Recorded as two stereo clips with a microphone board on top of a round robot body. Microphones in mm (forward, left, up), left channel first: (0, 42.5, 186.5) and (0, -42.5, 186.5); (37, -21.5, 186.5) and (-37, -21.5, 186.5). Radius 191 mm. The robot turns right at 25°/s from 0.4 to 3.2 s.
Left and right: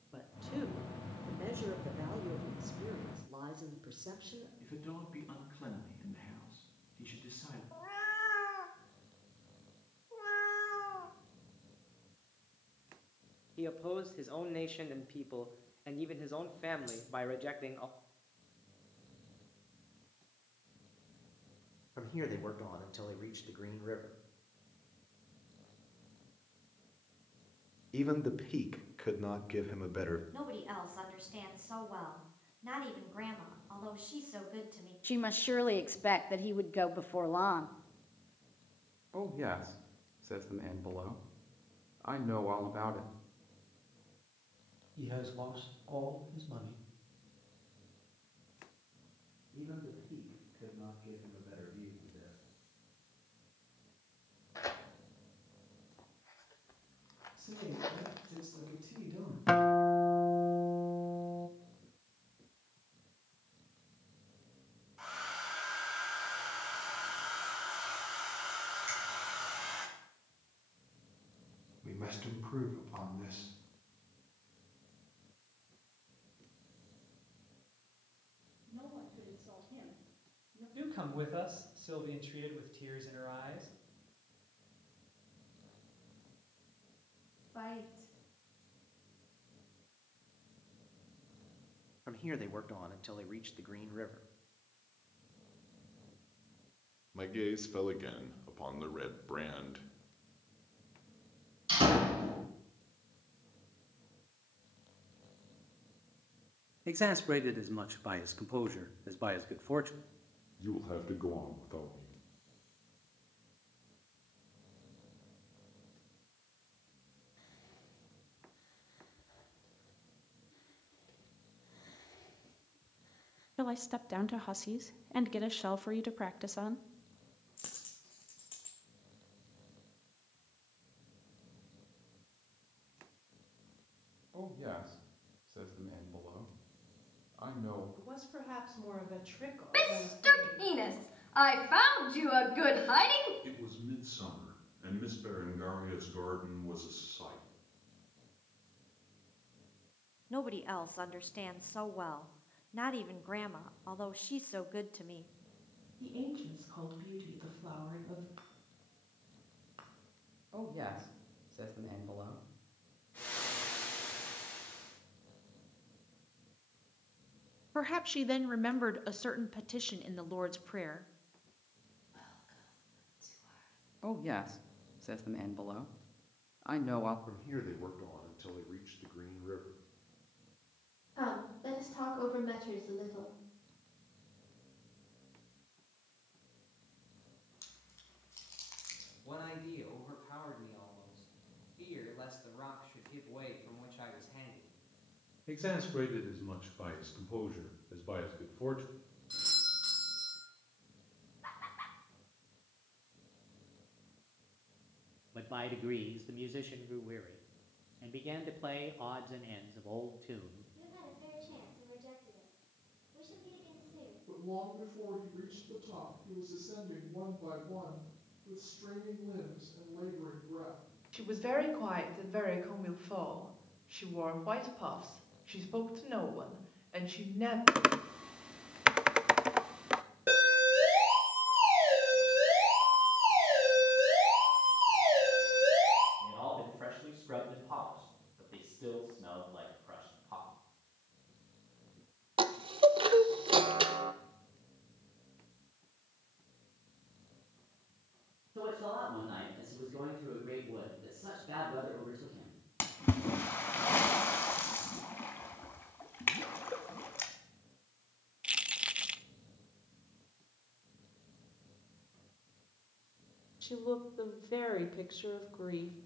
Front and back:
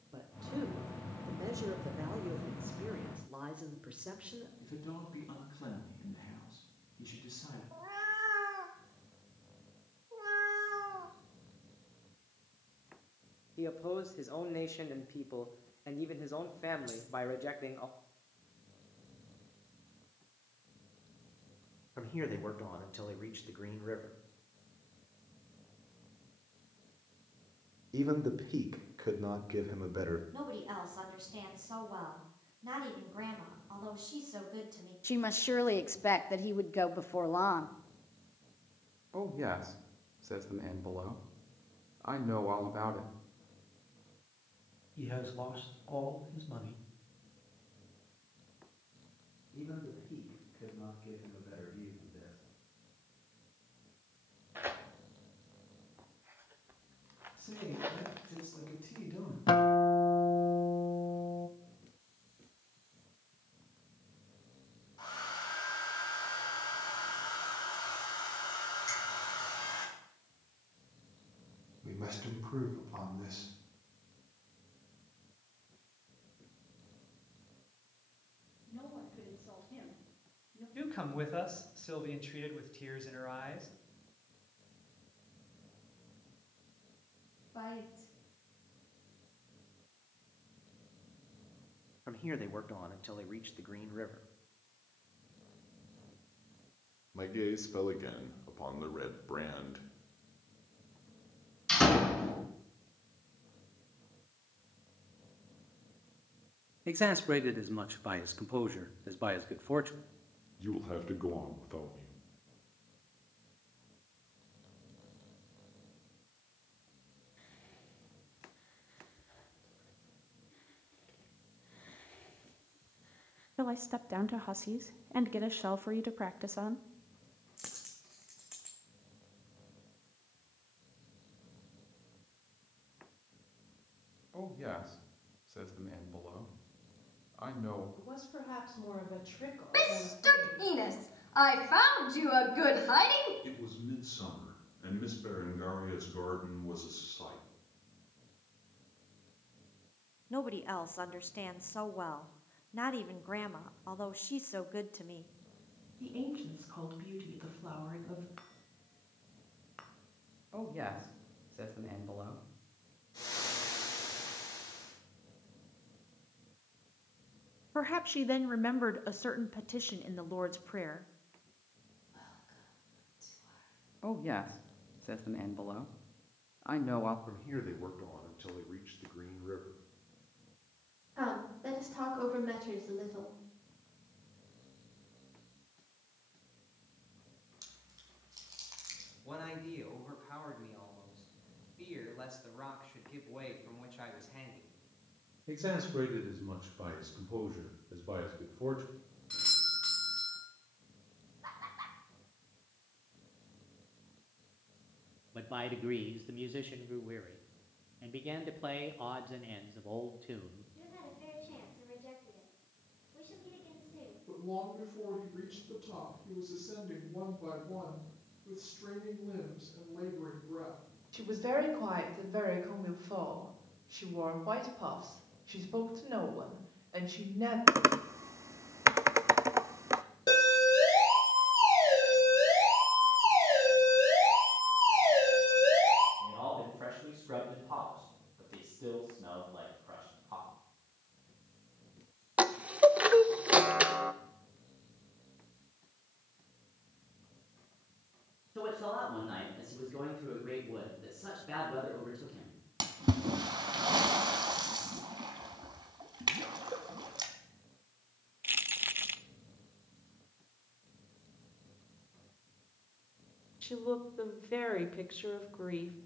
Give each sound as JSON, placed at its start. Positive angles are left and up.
{"t": 0.1, "sound": "a man speaking", "azimuth_deg": 180, "distance_m": 1.8}
{"t": 4.6, "sound": "a man speaking", "azimuth_deg": 20, "distance_m": 8.5}
{"t": 7.7, "sound": "a cat meowing", "azimuth_deg": 145, "distance_m": 1.2}
{"t": 13.6, "sound": "a man speaking", "azimuth_deg": 20, "distance_m": 1.1}
{"t": 16.9, "sound": "a dropped coin", "azimuth_deg": 145, "distance_m": 1.6}
{"t": 22.0, "sound": "a man speaking", "azimuth_deg": 50, "distance_m": 2.0}
{"t": 27.9, "sound": "a man speaking", "azimuth_deg": 170, "distance_m": 1.6}
{"t": 30.3, "sound": "a woman speaking", "azimuth_deg": -165, "distance_m": 3.5}
{"t": 35.0, "sound": "a woman speaking", "azimuth_deg": 35, "distance_m": 1.0}
{"t": 39.1, "sound": "a man speaking", "azimuth_deg": -145, "distance_m": 1.7}
{"t": 45.0, "sound": "a man speaking", "azimuth_deg": -60, "distance_m": 3.0}
{"t": 49.5, "sound": "a man speaking", "azimuth_deg": -55, "distance_m": 5.5}
{"t": 54.5, "sound": "tearing paper", "azimuth_deg": 130, "distance_m": 1.4}
{"t": 57.4, "sound": "a man speaking", "azimuth_deg": -65, "distance_m": 4.0}
{"t": 59.5, "sound": "a guitar", "azimuth_deg": 5, "distance_m": 0.6}
{"t": 65.0, "sound": "a hair dryer", "azimuth_deg": -5, "distance_m": 3.0}
{"t": 68.9, "sound": "a finger snap", "azimuth_deg": -30, "distance_m": 7.0}
{"t": 71.8, "sound": "a man speaking", "azimuth_deg": -160, "distance_m": 5.0}
{"t": 78.7, "sound": "a woman speaking", "azimuth_deg": -65, "distance_m": 10.0}
{"t": 80.8, "sound": "a man speaking", "azimuth_deg": -75, "distance_m": 3.0}
{"t": 87.5, "sound": "a woman speaking", "azimuth_deg": 20, "distance_m": 6.0}
{"t": 92.1, "sound": "a man speaking", "azimuth_deg": 25, "distance_m": 1.6}
{"t": 97.1, "sound": "a man speaking", "azimuth_deg": 10, "distance_m": 1.5}
{"t": 101.7, "sound": "a door slam", "azimuth_deg": -80, "distance_m": 5.5}
{"t": 106.9, "sound": "a man speaking", "azimuth_deg": -135, "distance_m": 1.1}
{"t": 110.6, "sound": "a man speaking", "azimuth_deg": 90, "distance_m": 1.6}
{"t": 117.4, "sound": "whispering", "azimuth_deg": 65, "distance_m": 2.5}
{"t": 123.6, "sound": "a woman speaking", "azimuth_deg": -175, "distance_m": 1.0}
{"t": 127.6, "sound": "a dropped coin", "azimuth_deg": 100, "distance_m": 2.0}
{"t": 134.3, "sound": "a man speaking", "azimuth_deg": -90, "distance_m": 2.5}
{"t": 137.9, "sound": "a woman speaking", "azimuth_deg": -10, "distance_m": 2.0}
{"t": 139.7, "sound": "a shout", "azimuth_deg": 20, "distance_m": 2.0}
{"t": 143.4, "sound": "a man speaking", "azimuth_deg": -35, "distance_m": 6.5}
{"t": 150.3, "sound": "a woman speaking", "azimuth_deg": 35, "distance_m": 1.0}
{"t": 156.0, "sound": "a woman speaking", "azimuth_deg": -115, "distance_m": 4.5}
{"t": 158.4, "sound": "a chime", "azimuth_deg": -80, "distance_m": 1.9}
{"t": 160.5, "sound": "a man speaking", "azimuth_deg": -115, "distance_m": 3.0}
{"t": 163.1, "sound": "frying", "azimuth_deg": 20, "distance_m": 5.0}
{"t": 167.8, "sound": "a woman speaking", "azimuth_deg": 10, "distance_m": 1.0}
{"t": 172.1, "sound": "whispering", "azimuth_deg": 20, "distance_m": 4.0}
{"t": 174.0, "sound": "a man speaking", "azimuth_deg": 10, "distance_m": 1.2}
{"t": 177.3, "sound": "a man speaking", "azimuth_deg": 55, "distance_m": 2.0}
{"t": 181.2, "sound": "a woman speaking", "azimuth_deg": 115, "distance_m": 3.5}
{"t": 187.6, "sound": "chewing", "azimuth_deg": 145, "distance_m": 3.0}
{"t": 189.2, "sound": "a man speaking", "azimuth_deg": 80, "distance_m": 3.5}
{"t": 195.5, "sound": "a man speaking", "azimuth_deg": 160, "distance_m": 1.8}
{"t": 199.3, "sound": "a doorbell", "azimuth_deg": -75, "distance_m": 7.5}
{"t": 201.4, "sound": "laughter", "azimuth_deg": 155, "distance_m": 2.5}
{"t": 205.3, "sound": "a man speaking", "azimuth_deg": -130, "distance_m": 1.4}
{"t": 210.8, "sound": "a woman speaking", "azimuth_deg": -65, "distance_m": 9.5}
{"t": 214.3, "sound": "a woman speaking", "azimuth_deg": -95, "distance_m": 6.5}
{"t": 221.1, "sound": "a woman speaking", "azimuth_deg": -170, "distance_m": 3.0}
{"t": 227.7, "sound": "typing on a keyboard", "azimuth_deg": -165, "distance_m": 0.6}
{"t": 230.3, "sound": "a siren", "azimuth_deg": -25, "distance_m": 7.0}
{"t": 236.2, "sound": "a man speaking", "azimuth_deg": -145, "distance_m": 5.0}
{"t": 242.4, "sound": "a chime", "azimuth_deg": -105, "distance_m": 0.5}
{"t": 248.6, "sound": "a man speaking", "azimuth_deg": -100, "distance_m": 5.5}
{"t": 252.8, "sound": "a splash", "azimuth_deg": 155, "distance_m": 0.6}
{"t": 258.4, "sound": "keys jangling", "azimuth_deg": -155, "distance_m": 0.6}
{"t": 263.6, "sound": "a woman speaking", "azimuth_deg": 70, "distance_m": 1.9}